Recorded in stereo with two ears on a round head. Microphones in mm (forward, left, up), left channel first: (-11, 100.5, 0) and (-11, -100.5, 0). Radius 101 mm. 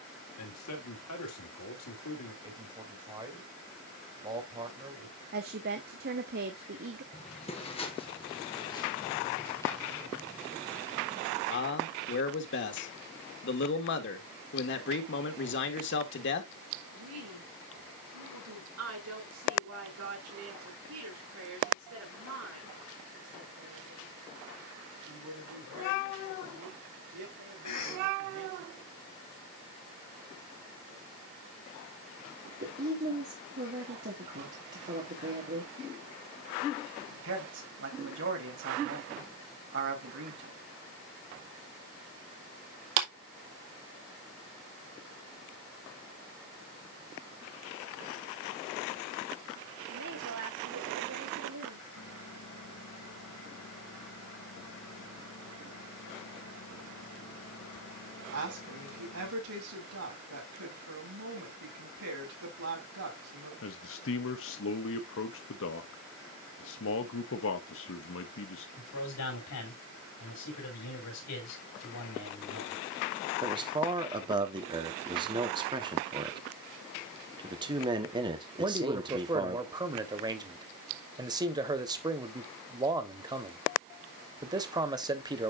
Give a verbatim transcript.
And Fenton Pedersen Colts, including eighteen forty-five, ball partner. As she bent to turn a page, the eagle... Ah, where was Bess? The little mother, who in that brief moment resigned herself to death? Me? I don't see why God should answer Peter's prayers instead of mine. The evenings were rather difficult to Philip agreeably. Parents, like the majority in South America, are of the breed. Ask me if you ever tasted duck that could for a moment be compared to the black ducks in the... As the steamer slowly approached the dock, a small group of officers might be distinguished. He throws down the pen, and the secret of the universe is, to one man alone. That was far above the earth. There's no expression for it. To the two men in it, it Wendy seemed would have to be preferred far... a more permanent arrangement, and it seemed to her that spring would be long in coming. But this promise sent Peter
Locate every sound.
0.4 s a man speaking: 85° left, 3 m
2.4 s a man speaking: 20° right (ahead or behind), 3 m
5.3 s a woman speaking: 45° right (ahead or behind), 0.8 m
7.1 s footsteps: 30° left (ahead or behind), 1.7 m; by 11.4 s 5° left (ahead or behind), 3 m
11.5 s a man speaking: 55° left (ahead or behind), 1.7 m
16.9 s a woman speaking: 85° right, 5 m
18.8 s a woman speaking: 65° right (ahead or behind), 6.5 m
25.1 s a man speaking: 85° right, 6 m
27.6 s a cough: 80° left, 3 m
32.5 s a woman speaking: 35° right (ahead or behind), 2.5 m
37.1 s a man speaking: 55° right (ahead or behind), 3.5 m
43.0 s a clap: 75° right (ahead or behind), 2 m
49.9 s a woman speaking: 75° right (ahead or behind), 5.5 m
52.0 s a microwave: 85° left, 2 m
58.3 s a woman speaking: 70° right (ahead or behind), 5 m
63.6 s a man speaking: 65° left (ahead or behind), 1.1 m
68.8 s a man speaking: 85° left, 4 m
73.4 s a man speaking: 20° right (ahead or behind), 1.1 m
78.6 s a man speaking: 20° right (ahead or behind), 1.2 m